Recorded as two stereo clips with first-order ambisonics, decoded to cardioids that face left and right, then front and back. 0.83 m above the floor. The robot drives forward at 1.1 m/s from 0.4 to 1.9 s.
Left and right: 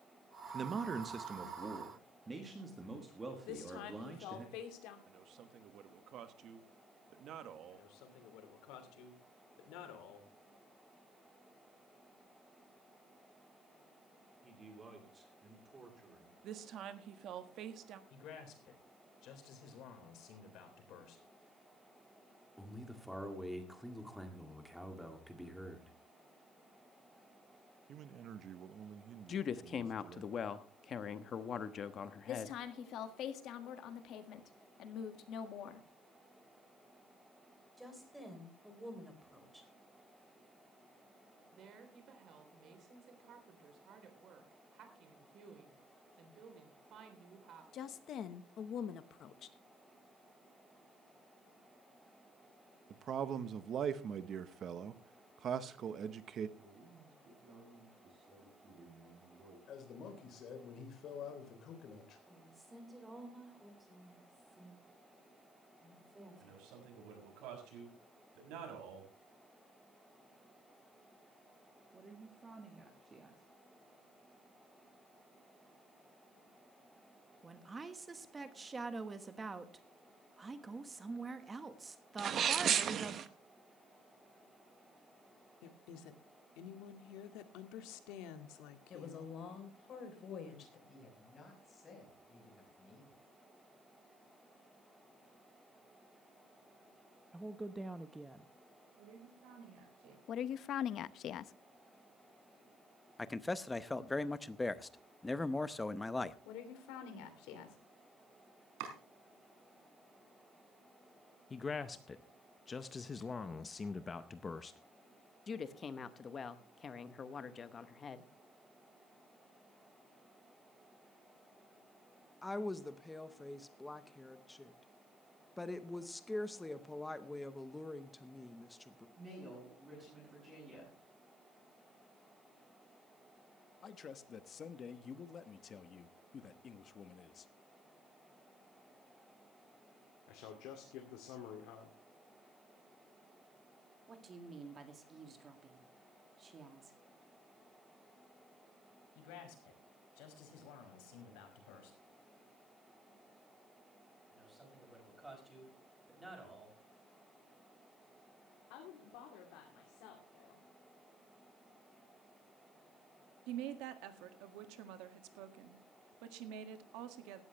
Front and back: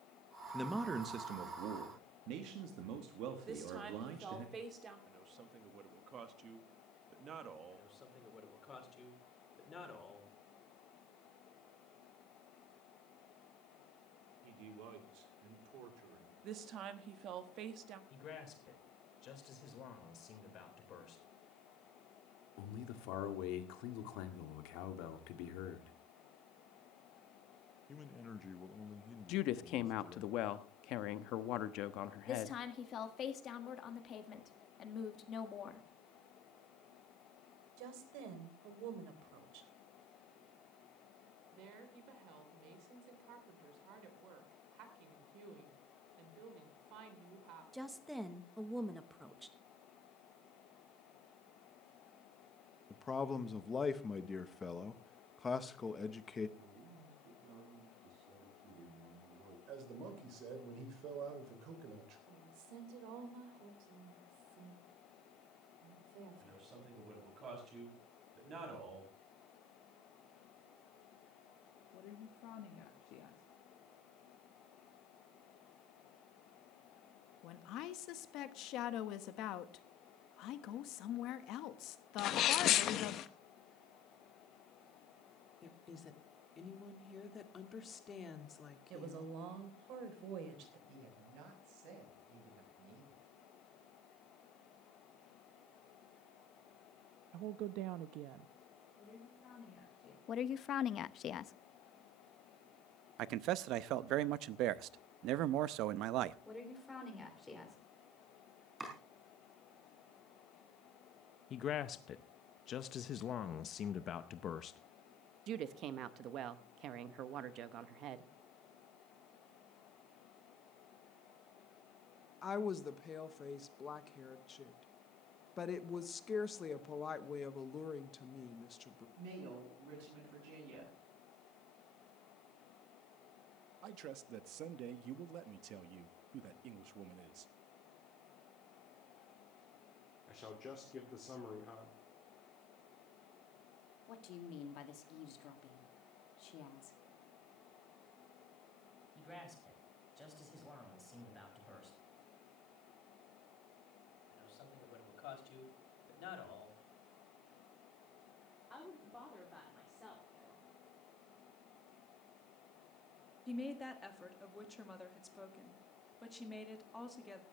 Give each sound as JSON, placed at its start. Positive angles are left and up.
{"t": 0.5, "sound": "a man speaking", "azimuth_deg": -75, "distance_m": 0.9}
{"t": 3.5, "sound": "a woman speaking", "azimuth_deg": 115, "distance_m": 2.5}
{"t": 5.1, "sound": "a man speaking", "azimuth_deg": -130, "distance_m": 1.4}
{"t": 7.7, "sound": "a man speaking", "azimuth_deg": 70, "distance_m": 3.0}
{"t": 14.4, "sound": "a man speaking", "azimuth_deg": -165, "distance_m": 3.0}
{"t": 16.4, "sound": "a woman speaking", "azimuth_deg": -140, "distance_m": 1.3}
{"t": 18.1, "sound": "a man speaking", "azimuth_deg": 50, "distance_m": 4.0}
{"t": 22.6, "sound": "a man speaking", "azimuth_deg": 0, "distance_m": 2.0}
{"t": 27.9, "sound": "a man speaking", "azimuth_deg": -60, "distance_m": 0.8}
{"t": 29.3, "sound": "a woman speaking", "azimuth_deg": 30, "distance_m": 0.9}
{"t": 32.3, "sound": "a woman speaking", "azimuth_deg": 50, "distance_m": 1.7}
{"t": 37.8, "sound": "a woman speaking", "azimuth_deg": 180, "distance_m": 3.0}
{"t": 41.5, "sound": "a woman speaking", "azimuth_deg": -145, "distance_m": 3.0}
{"t": 47.7, "sound": "a woman speaking", "azimuth_deg": 95, "distance_m": 1.0}
{"t": 52.9, "sound": "a man speaking", "azimuth_deg": -60, "distance_m": 0.8}
{"t": 56.6, "sound": "a man speaking", "azimuth_deg": -155, "distance_m": 5.5}
{"t": 59.7, "sound": "a man speaking", "azimuth_deg": 140, "distance_m": 3.5}
{"t": 62.3, "sound": "a woman speaking", "azimuth_deg": -175, "distance_m": 4.0}
{"t": 66.4, "sound": "a man speaking", "azimuth_deg": -120, "distance_m": 6.5}
{"t": 71.9, "sound": "a woman speaking", "azimuth_deg": -15, "distance_m": 1.6}
{"t": 77.4, "sound": "a woman speaking", "azimuth_deg": -15, "distance_m": 1.2}
{"t": 82.2, "sound": "a sneeze", "azimuth_deg": -35, "distance_m": 0.7}
{"t": 85.6, "sound": "a woman speaking", "azimuth_deg": 65, "distance_m": 1.7}
{"t": 88.9, "sound": "a woman speaking", "azimuth_deg": 145, "distance_m": 3.5}
{"t": 90.9, "sound": "a man speaking", "azimuth_deg": 160, "distance_m": 4.5}
{"t": 97.3, "sound": "a woman speaking", "azimuth_deg": -175, "distance_m": 0.6}
{"t": 99.0, "sound": "a woman speaking", "azimuth_deg": -60, "distance_m": 3.5}
{"t": 100.3, "sound": "a woman speaking", "azimuth_deg": 50, "distance_m": 0.5}
{"t": 103.2, "sound": "a man speaking", "azimuth_deg": 165, "distance_m": 0.6}
{"t": 106.5, "sound": "a woman speaking", "azimuth_deg": 80, "distance_m": 2.5}
{"t": 108.8, "sound": "chopping", "azimuth_deg": -100, "distance_m": 4.0}
{"t": 111.5, "sound": "a man speaking", "azimuth_deg": 30, "distance_m": 0.6}
{"t": 115.5, "sound": "a woman speaking", "azimuth_deg": 150, "distance_m": 0.8}
{"t": 122.4, "sound": "a woman speaking", "azimuth_deg": 25, "distance_m": 0.8}
{"t": 129.2, "sound": "a woman speaking", "azimuth_deg": -165, "distance_m": 7.5}
{"t": 133.8, "sound": "a man speaking", "azimuth_deg": 150, "distance_m": 0.9}
{"t": 140.3, "sound": "a man speaking", "azimuth_deg": 70, "distance_m": 2.0}
{"t": 144.1, "sound": "a woman speaking", "azimuth_deg": -25, "distance_m": 2.0}
{"t": 149.2, "sound": "a man speaking", "azimuth_deg": 90, "distance_m": 5.5}
{"t": 154.3, "sound": "a man speaking", "azimuth_deg": -5, "distance_m": 6.0}
{"t": 158.7, "sound": "a woman speaking", "azimuth_deg": 90, "distance_m": 3.0}
{"t": 163.5, "sound": "a woman speaking", "azimuth_deg": -85, "distance_m": 1.7}